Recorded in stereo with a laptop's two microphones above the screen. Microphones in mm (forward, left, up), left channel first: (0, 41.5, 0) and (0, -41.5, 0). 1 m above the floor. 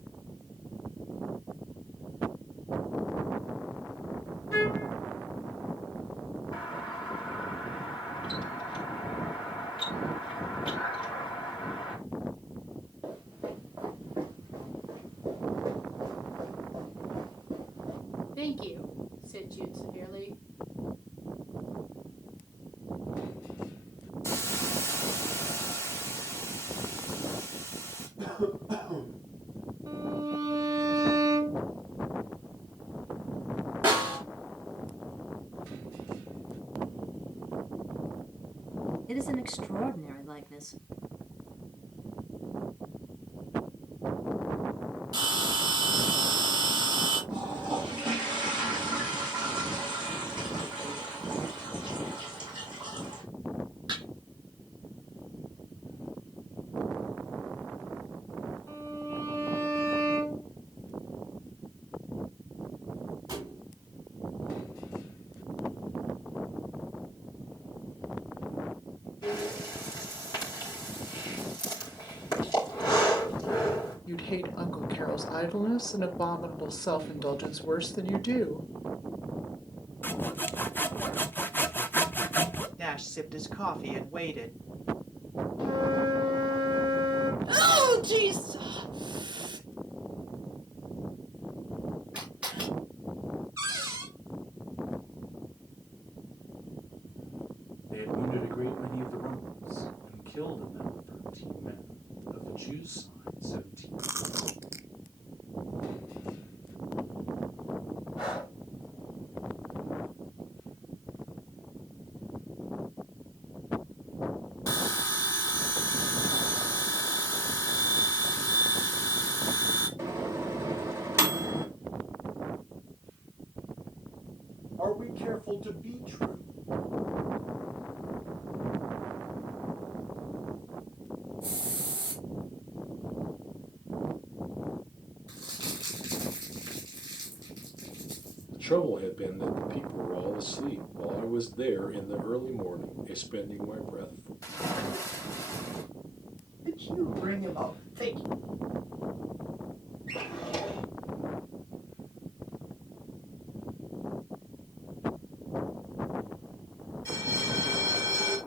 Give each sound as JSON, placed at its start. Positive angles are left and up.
{"t": 4.5, "sound": "a trumpet", "side_deg": 35, "distance_m": 0.9}
{"t": 6.5, "sound": "a doorbell", "side_deg": 75, "distance_m": 2.5}
{"t": 13.0, "sound": "footsteps", "side_deg": -15, "distance_m": 2.5}
{"t": 18.4, "sound": "a woman speaking", "side_deg": 55, "distance_m": 2.5}
{"t": 24.2, "sound": "a hiss", "side_deg": 30, "distance_m": 1.6}
{"t": 28.2, "sound": "a cough", "side_deg": -45, "distance_m": 6.5}
{"t": 29.9, "sound": "a violin", "side_deg": -45, "distance_m": 0.7}
{"t": 33.8, "sound": "a snare drum", "side_deg": -25, "distance_m": 3.0}
{"t": 39.1, "sound": "a woman speaking", "side_deg": 20, "distance_m": 1.1}
{"t": 45.1, "sound": "a bell", "side_deg": -50, "distance_m": 6.0}
{"t": 47.3, "sound": "a toilet flushing", "side_deg": -15, "distance_m": 4.0}
{"t": 53.9, "sound": "a thud", "side_deg": -55, "distance_m": 6.0}
{"t": 58.7, "sound": "a violin", "side_deg": 30, "distance_m": 1.4}
{"t": 63.3, "sound": "a thud", "side_deg": -40, "distance_m": 2.5}
{"t": 69.2, "sound": "breathing", "side_deg": 55, "distance_m": 3.0}
{"t": 74.1, "sound": "a woman speaking", "side_deg": 50, "distance_m": 1.4}
{"t": 80.0, "sound": "sawing", "side_deg": 25, "distance_m": 0.5}
{"t": 82.8, "sound": "a man speaking", "side_deg": 10, "distance_m": 1.2}
{"t": 85.6, "sound": "a flute", "side_deg": -40, "distance_m": 6.0}
{"t": 87.4, "sound": "a shout", "side_deg": -65, "distance_m": 0.5}
{"t": 92.1, "sound": "a camera shutter", "side_deg": -15, "distance_m": 4.0}
{"t": 93.6, "sound": "a cupboard door", "side_deg": -40, "distance_m": 2.0}
{"t": 97.9, "sound": "a man speaking", "side_deg": 30, "distance_m": 3.0}
{"t": 104.0, "sound": "chewing", "side_deg": -30, "distance_m": 0.6}
{"t": 108.2, "sound": "breathing", "side_deg": 70, "distance_m": 3.5}
{"t": 114.7, "sound": "a bell", "side_deg": 45, "distance_m": 2.0}
{"t": 120.0, "sound": "a microwave", "side_deg": -30, "distance_m": 1.2}
{"t": 124.8, "sound": "a man speaking", "side_deg": -20, "distance_m": 4.0}
{"t": 131.4, "sound": "a hiss", "side_deg": -25, "distance_m": 4.5}
{"t": 135.3, "sound": "crumpling", "side_deg": -45, "distance_m": 4.5}
{"t": 138.5, "sound": "a man speaking", "side_deg": 75, "distance_m": 1.5}
{"t": 144.4, "sound": "a splash", "side_deg": 40, "distance_m": 1.5}
{"t": 146.7, "sound": "a man speaking", "side_deg": -45, "distance_m": 6.0}
{"t": 150.1, "sound": "a drawer", "side_deg": 85, "distance_m": 2.5}
{"t": 157.1, "sound": "a bell", "side_deg": 35, "distance_m": 2.5}